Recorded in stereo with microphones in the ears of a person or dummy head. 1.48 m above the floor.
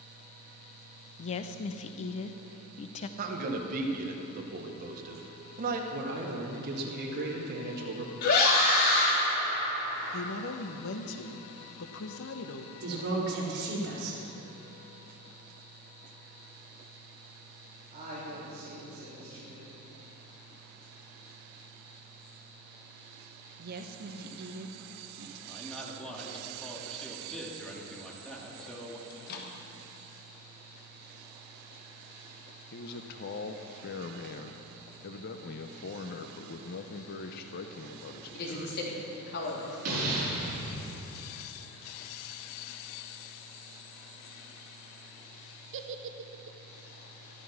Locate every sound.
1.2 s a woman speaking: 40° left (ahead or behind), 0.6 m
3.2 s a man speaking: 50° right (ahead or behind), 1.4 m
5.9 s a man speaking: 55° right (ahead or behind), 2 m
8.2 s a scream: 55° left (ahead or behind), 3.5 m
10.1 s a woman speaking: 70° left (ahead or behind), 1.1 m
12.8 s a woman speaking: 55° right (ahead or behind), 4.5 m
17.9 s a woman speaking: 35° right (ahead or behind), 4 m
23.6 s a woman speaking: 55° right (ahead or behind), 1.4 m
25.5 s a man speaking: 5° left (ahead or behind), 2.5 m
29.1 s a microwave: 65° left (ahead or behind), 1.8 m
32.7 s a man speaking: 60° left (ahead or behind), 0.7 m
38.3 s a woman speaking: 65° left (ahead or behind), 3.5 m
39.9 s an explosion: 50° right (ahead or behind), 5 m
45.7 s a giggle: 70° right (ahead or behind), 0.9 m